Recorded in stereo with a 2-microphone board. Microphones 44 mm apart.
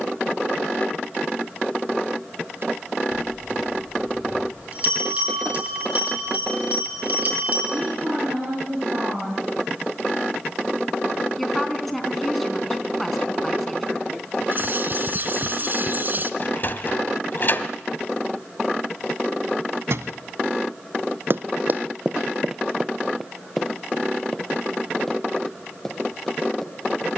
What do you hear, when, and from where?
3.1 s a bell: 35° right (ahead or behind), 8.5 m
7.7 s a woman speaking: 45° right (ahead or behind), 8.5 m
11.4 s a woman speaking: 5° left (ahead or behind), 3.5 m
14.5 s a bird: 45° right (ahead or behind), 1.5 m
16.4 s a sliding door: 50° left (ahead or behind), 1.5 m
19.9 s a thud: 80° right, 1.0 m
21.3 s running footsteps: 55° right (ahead or behind), 0.6 m; by 27.1 s 5° left (ahead or behind), 5 m